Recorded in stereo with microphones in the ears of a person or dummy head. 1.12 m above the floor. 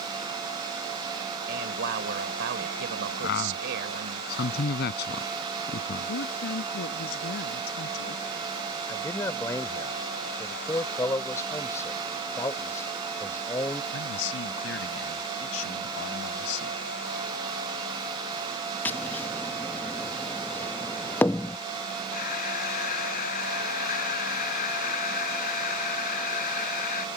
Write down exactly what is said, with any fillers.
And while we're about it, give him a good ah, scare and... something of that sort. Okay. Lord Fancourt was very attentive. I did not blame him, for the poor fellow was homesick, doubtless, for his own... When the scene cleared again, it showed the bottom of the sea.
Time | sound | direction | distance
1.5 | a man speaking | 70° right (ahead or behind) | ?
3.2 | a man speaking | 60° left (ahead or behind) | ?
6.1 | a woman speaking | 85° left | ?
8.9 | a man speaking | 15° left (ahead or behind) | ?
13.9 | a man speaking | 85° left | ?
18.9 | tapping | 10° left (ahead or behind) | ?
22.1 | breathing | 50° left (ahead or behind) | ?